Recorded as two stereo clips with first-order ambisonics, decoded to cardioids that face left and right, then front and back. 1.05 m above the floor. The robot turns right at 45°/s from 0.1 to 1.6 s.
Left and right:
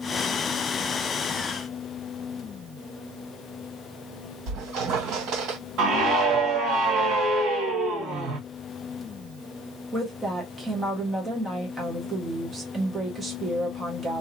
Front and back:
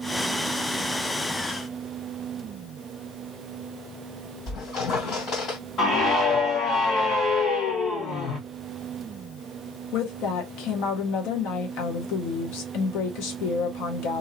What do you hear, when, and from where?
4.5 s a squeak: 55° right, 2.5 m
5.8 s a scream: 55° right, 2.5 m
9.9 s a woman speaking: 15° right, 1.2 m